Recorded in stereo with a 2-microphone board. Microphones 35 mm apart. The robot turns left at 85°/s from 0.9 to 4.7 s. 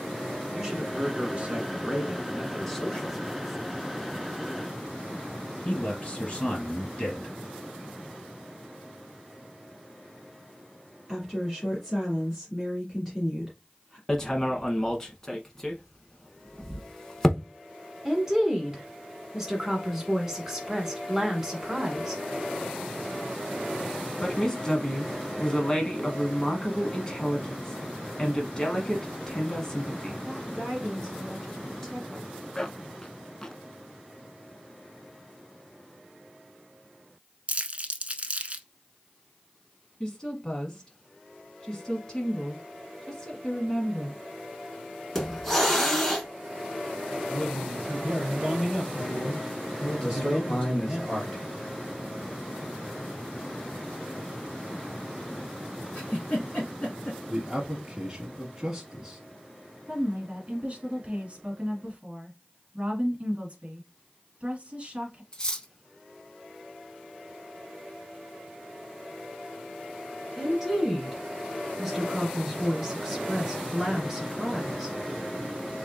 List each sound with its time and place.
0.5 s a man speaking: 35° right, 1.2 m; by 3.2 s 130° left, 1.2 m
5.7 s a man speaking: 30° left (ahead or behind), 2.0 m
11.1 s a woman speaking: 5° left (ahead or behind), 1.9 m
14.1 s hammering: 15° left (ahead or behind), 0.7 m
18.1 s a woman speaking: 15° right (ahead or behind), 1.4 m
24.2 s a woman speaking: 20° left (ahead or behind), 1.0 m
30.2 s a woman speaking: 15° left (ahead or behind), 1.9 m
32.1 s a zipper: 20° left (ahead or behind), 0.5 m
37.5 s crumpling: 40° right (ahead or behind), 0.5 m
40.0 s a woman speaking: 20° left (ahead or behind), 1.2 m
45.1 s a hiss: 5° left (ahead or behind), 1.0 m
47.3 s a man speaking: 20° left (ahead or behind), 3 m
50.0 s a man speaking: 5° left (ahead or behind), 2 m
56.0 s a giggle: 40° left (ahead or behind), 2 m
57.3 s a man speaking: 10° right (ahead or behind), 1.0 m
59.9 s a woman speaking: 35° right (ahead or behind), 1.4 m
65.3 s cutlery clinking: 25° left (ahead or behind), 0.7 m
70.4 s a woman speaking: 5° right (ahead or behind), 2 m